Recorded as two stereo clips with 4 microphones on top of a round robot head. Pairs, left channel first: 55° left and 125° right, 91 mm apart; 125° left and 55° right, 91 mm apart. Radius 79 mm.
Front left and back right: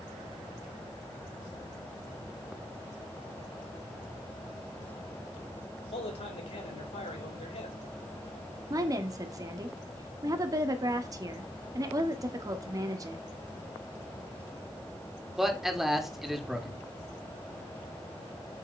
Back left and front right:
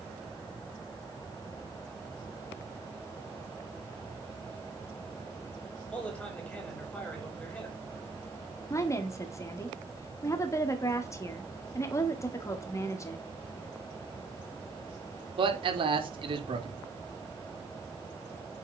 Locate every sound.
5.9 s a man speaking: 50° left, 4 m
8.7 s a woman speaking: straight behind, 1.7 m
15.4 s a man speaking: 40° right, 2.0 m